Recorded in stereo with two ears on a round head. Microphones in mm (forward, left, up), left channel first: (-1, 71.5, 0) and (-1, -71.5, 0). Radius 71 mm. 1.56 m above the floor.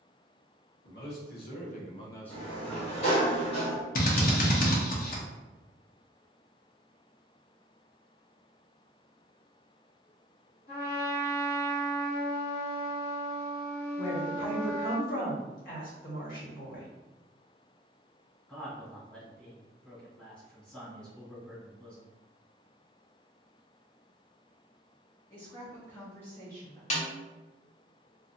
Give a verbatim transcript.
The most deserving among us are... "Where did the piper come from?" asked the marshy boy. "God will not let it be," broke at last from Sonia's overburdened bosom. A scrap of conversation.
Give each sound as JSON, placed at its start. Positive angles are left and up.
{"t": 0.8, "sound": "a man speaking", "side_deg": 75, "distance_m": 1.4}
{"t": 2.3, "sound": "a sliding door", "side_deg": 40, "distance_m": 0.9}
{"t": 4.0, "sound": "a drill", "side_deg": 60, "distance_m": 0.7}
{"t": 10.7, "sound": "a trumpet", "side_deg": 60, "distance_m": 2.0}
{"t": 14.0, "sound": "a woman speaking", "side_deg": 60, "distance_m": 1.3}
{"t": 18.5, "sound": "a man speaking", "side_deg": 5, "distance_m": 1.7}
{"t": 25.3, "sound": "a woman speaking", "side_deg": 15, "distance_m": 0.8}
{"t": 26.9, "sound": "a snare drum", "side_deg": 45, "distance_m": 0.8}